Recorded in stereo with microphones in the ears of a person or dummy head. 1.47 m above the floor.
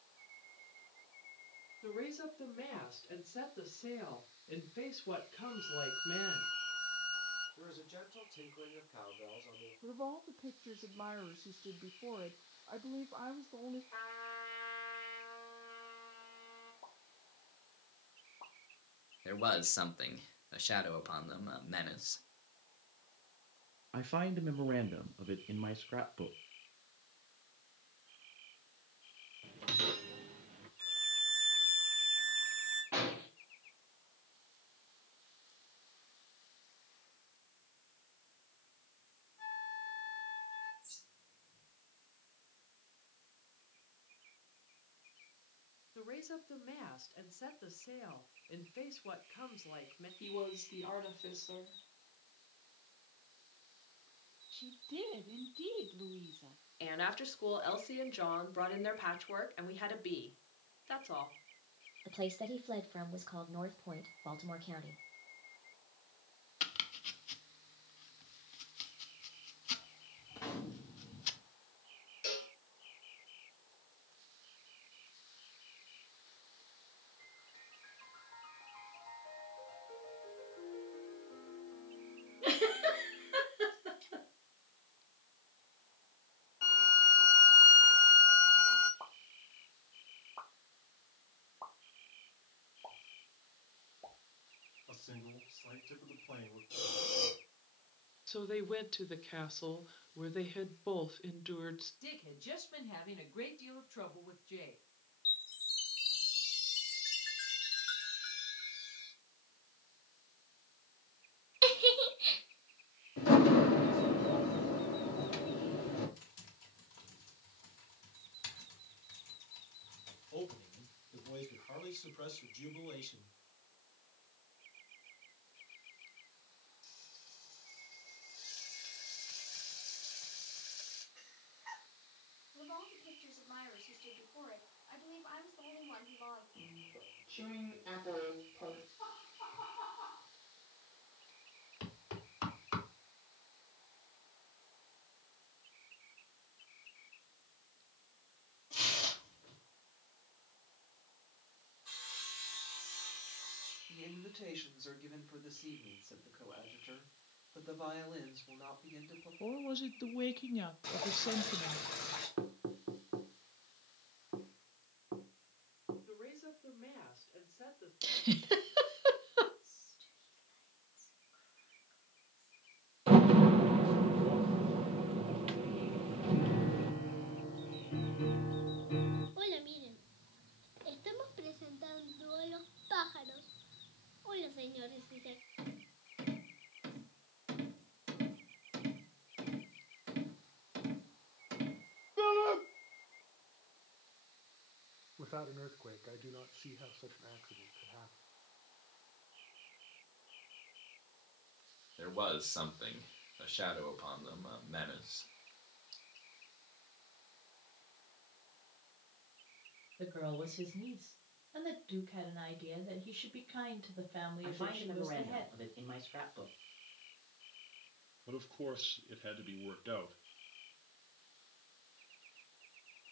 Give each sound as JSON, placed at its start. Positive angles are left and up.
{"t": 1.8, "sound": "a woman speaking", "side_deg": 45, "distance_m": 3.5}
{"t": 5.5, "sound": "a violin", "side_deg": -5, "distance_m": 2.5}
{"t": 7.6, "sound": "a man speaking", "side_deg": 30, "distance_m": 2.5}
{"t": 9.8, "sound": "a woman speaking", "side_deg": -20, "distance_m": 0.5}
{"t": 13.9, "sound": "a trumpet", "side_deg": 25, "distance_m": 2.5}
{"t": 16.8, "sound": "a pop", "side_deg": 60, "distance_m": 1.7}
{"t": 19.2, "sound": "a man speaking", "side_deg": 65, "distance_m": 0.9}
{"t": 23.9, "sound": "a woman speaking", "side_deg": -55, "distance_m": 0.5}
{"t": 29.4, "sound": "a bell", "side_deg": -25, "distance_m": 0.6}
{"t": 30.8, "sound": "a violin", "side_deg": -40, "distance_m": 1.7}
{"t": 32.9, "sound": "an explosion", "side_deg": -10, "distance_m": 2.0}
{"t": 39.4, "sound": "a flute", "side_deg": 45, "distance_m": 3.5}
{"t": 40.8, "sound": "a bird", "side_deg": 5, "distance_m": 1.5}
{"t": 46.0, "sound": "a woman speaking", "side_deg": 70, "distance_m": 1.0}
{"t": 50.2, "sound": "a woman speaking", "side_deg": 50, "distance_m": 4.5}
{"t": 54.5, "sound": "a woman speaking", "side_deg": -25, "distance_m": 0.8}
{"t": 56.8, "sound": "a woman speaking", "side_deg": 65, "distance_m": 1.3}
{"t": 62.0, "sound": "a woman speaking", "side_deg": -20, "distance_m": 1.1}
{"t": 66.6, "sound": "chopping", "side_deg": 40, "distance_m": 0.7}
{"t": 70.3, "sound": "a gunshot", "side_deg": 15, "distance_m": 1.1}
{"t": 72.2, "sound": "a cowbell", "side_deg": 45, "distance_m": 1.9}
{"t": 77.2, "sound": "a piano", "side_deg": 70, "distance_m": 3.5}
{"t": 82.4, "sound": "a giggle", "side_deg": -30, "distance_m": 3.0}
{"t": 86.6, "sound": "a violin", "side_deg": 45, "distance_m": 0.6}
{"t": 89.0, "sound": "a pop", "side_deg": -5, "distance_m": 1.6}
{"t": 94.9, "sound": "a man speaking", "side_deg": 80, "distance_m": 3.0}
{"t": 96.7, "sound": "breathing", "side_deg": 60, "distance_m": 3.5}
{"t": 98.3, "sound": "a woman speaking", "side_deg": 5, "distance_m": 0.9}
{"t": 102.0, "sound": "a woman speaking", "side_deg": 70, "distance_m": 1.9}
{"t": 105.2, "sound": "a chime", "side_deg": 75, "distance_m": 1.3}
{"t": 111.6, "sound": "a giggle", "side_deg": -20, "distance_m": 1.4}
{"t": 113.2, "sound": "a door slam", "side_deg": 75, "distance_m": 3.0}
{"t": 116.2, "sound": "typing on a keyboard", "side_deg": 65, "distance_m": 3.5}
{"t": 120.3, "sound": "a man speaking", "side_deg": 75, "distance_m": 2.5}
{"t": 126.8, "sound": "frying", "side_deg": 85, "distance_m": 3.5}
{"t": 131.2, "sound": "breathing", "side_deg": -5, "distance_m": 1.0}
{"t": 132.5, "sound": "a woman speaking", "side_deg": 35, "distance_m": 4.0}
{"t": 136.6, "sound": "chewing", "side_deg": 5, "distance_m": 1.0}
{"t": 139.0, "sound": "laughter", "side_deg": 20, "distance_m": 1.9}
{"t": 141.8, "sound": "knocking", "side_deg": 85, "distance_m": 3.0}
{"t": 148.7, "sound": "tearing paper", "side_deg": 40, "distance_m": 3.5}
{"t": 151.8, "sound": "sawing", "side_deg": -5, "distance_m": 3.0}
{"t": 153.9, "sound": "a woman speaking", "side_deg": -5, "distance_m": 3.0}
{"t": 159.4, "sound": "a woman speaking", "side_deg": 20, "distance_m": 0.6}
{"t": 160.8, "sound": "dripping", "side_deg": 50, "distance_m": 1.5}
{"t": 162.4, "sound": "knocking", "side_deg": -75, "distance_m": 1.1}
{"t": 166.1, "sound": "a woman speaking", "side_deg": 50, "distance_m": 3.5}
{"t": 168.0, "sound": "a giggle", "side_deg": -25, "distance_m": 0.7}
{"t": 169.6, "sound": "whispering", "side_deg": 40, "distance_m": 2.5}
{"t": 173.1, "sound": "a door slam", "side_deg": -30, "distance_m": 0.7}
{"t": 176.3, "sound": "a piano", "side_deg": 35, "distance_m": 3.5}
{"t": 179.4, "sound": "a child speaking", "side_deg": -60, "distance_m": 0.7}
{"t": 185.6, "sound": "a rattle", "side_deg": -55, "distance_m": 1.2}
{"t": 192.2, "sound": "a shout", "side_deg": -10, "distance_m": 0.6}
{"t": 195.2, "sound": "a man speaking", "side_deg": -20, "distance_m": 1.0}
{"t": 202.0, "sound": "a man speaking", "side_deg": -20, "distance_m": 1.8}
{"t": 205.9, "sound": "a clink", "side_deg": -50, "distance_m": 1.2}
{"t": 210.0, "sound": "a woman speaking", "side_deg": -35, "distance_m": 2.5}
{"t": 214.4, "sound": "a woman speaking", "side_deg": -25, "distance_m": 2.5}
{"t": 218.3, "sound": "a man speaking", "side_deg": -25, "distance_m": 0.8}